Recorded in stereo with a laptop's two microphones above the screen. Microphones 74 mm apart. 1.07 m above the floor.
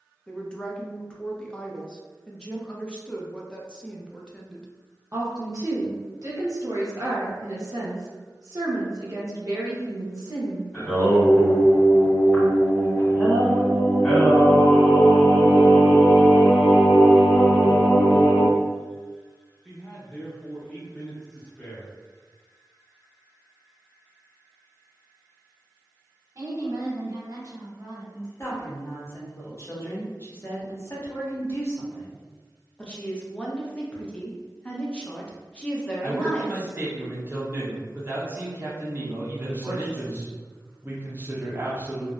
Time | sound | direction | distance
0.3 | a woman speaking | 15° left (ahead or behind) | 0.5 m
5.1 | a woman speaking | 40° right (ahead or behind) | 0.6 m
10.7 | singing | 20° left (ahead or behind) | 1.7 m
19.6 | a man speaking | 10° left (ahead or behind) | 0.5 m
26.4 | a woman speaking | 50° right (ahead or behind) | 1.1 m
28.4 | a woman speaking | 35° left (ahead or behind) | 0.8 m
32.8 | a woman speaking | 15° left (ahead or behind) | 0.7 m
36.0 | a man speaking | 25° right (ahead or behind) | 0.8 m
39.4 | a man speaking | 25° right (ahead or behind) | 0.8 m